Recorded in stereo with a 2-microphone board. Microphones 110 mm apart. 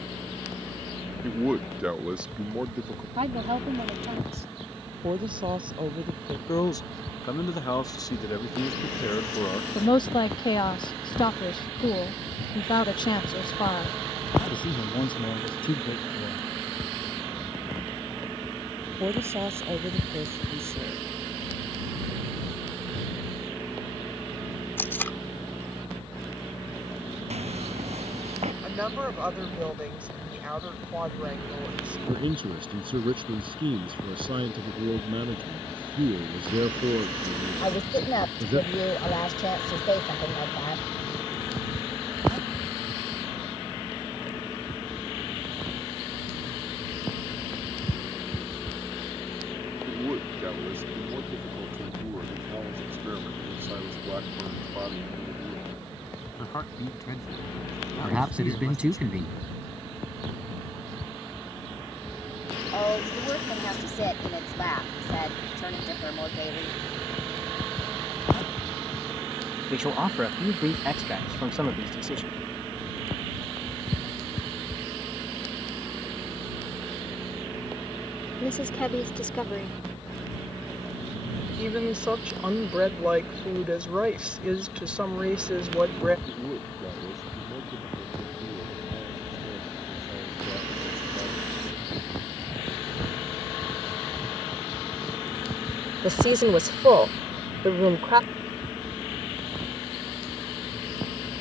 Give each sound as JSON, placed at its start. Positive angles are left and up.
{"t": 1.2, "sound": "a man speaking", "side_deg": -10}
{"t": 3.2, "sound": "a woman speaking", "side_deg": -70}
{"t": 5.0, "sound": "a woman speaking", "side_deg": -50}
{"t": 6.5, "sound": "a man speaking", "side_deg": 35}
{"t": 9.8, "sound": "a woman speaking", "side_deg": 45}
{"t": 14.5, "sound": "a man speaking", "side_deg": 50}
{"t": 19.0, "sound": "a woman speaking", "side_deg": -25}
{"t": 24.8, "sound": "tape being pulled", "side_deg": 20}
{"t": 27.3, "sound": "footsteps", "side_deg": -75}
{"t": 28.6, "sound": "a woman speaking", "side_deg": -10}
{"t": 32.1, "sound": "a man speaking", "side_deg": -50}
{"t": 37.6, "sound": "a woman speaking", "side_deg": 40}
{"t": 49.9, "sound": "a man speaking", "side_deg": -20}
{"t": 56.4, "sound": "a man speaking", "side_deg": 30}
{"t": 58.0, "sound": "a man speaking", "side_deg": -10}
{"t": 62.7, "sound": "a woman speaking", "side_deg": 30}
{"t": 69.7, "sound": "a man speaking", "side_deg": -10}
{"t": 78.4, "sound": "a woman speaking", "side_deg": 10}
{"t": 81.6, "sound": "a woman speaking", "side_deg": -10}
{"t": 86.3, "sound": "a man speaking", "side_deg": 0}
{"t": 96.0, "sound": "a woman speaking", "side_deg": -45}